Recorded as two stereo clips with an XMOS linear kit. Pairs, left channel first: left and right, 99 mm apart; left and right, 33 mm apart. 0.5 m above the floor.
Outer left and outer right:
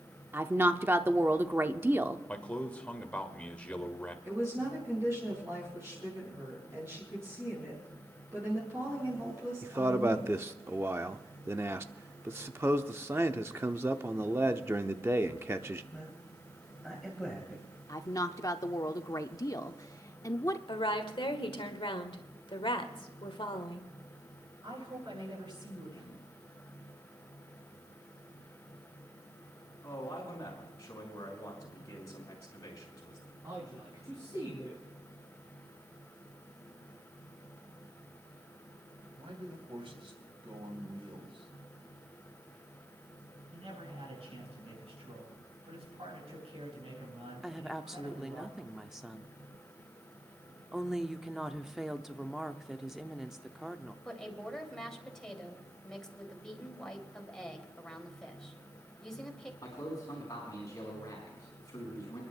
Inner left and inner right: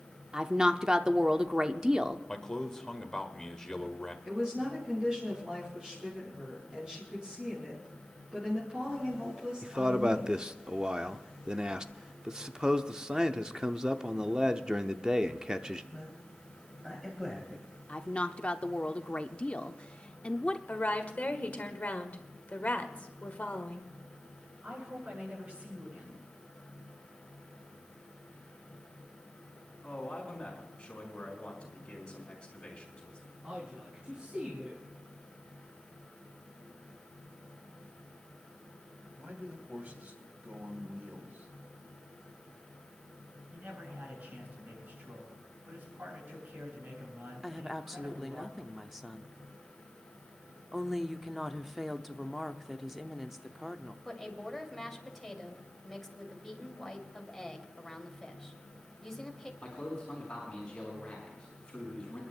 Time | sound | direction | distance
0.3 | a woman speaking | 25° right (ahead or behind) | 0.7 m
2.3 | a man speaking | 15° left (ahead or behind) | 1.8 m
4.2 | a woman speaking | 25° right (ahead or behind) | 5 m
9.6 | a man speaking | 25° right (ahead or behind) | 0.7 m
15.9 | a man speaking | centre (ahead or behind) | 2.5 m
17.9 | a woman speaking | 35° left (ahead or behind) | 0.7 m
20.7 | a woman speaking | 60° left (ahead or behind) | 1.6 m
24.6 | a woman speaking | 50° right (ahead or behind) | 8 m
29.8 | a man speaking | 35° left (ahead or behind) | 4.5 m
33.4 | a man speaking | 40° right (ahead or behind) | 4 m
39.1 | a man speaking | 65° right (ahead or behind) | 3.5 m
43.5 | a man speaking | 75° right (ahead or behind) | 8 m
47.4 | a woman speaking | 5° right (ahead or behind) | 0.7 m
54.0 | a woman speaking | 5° left (ahead or behind) | 2.5 m
59.6 | a man speaking | 35° left (ahead or behind) | 4.5 m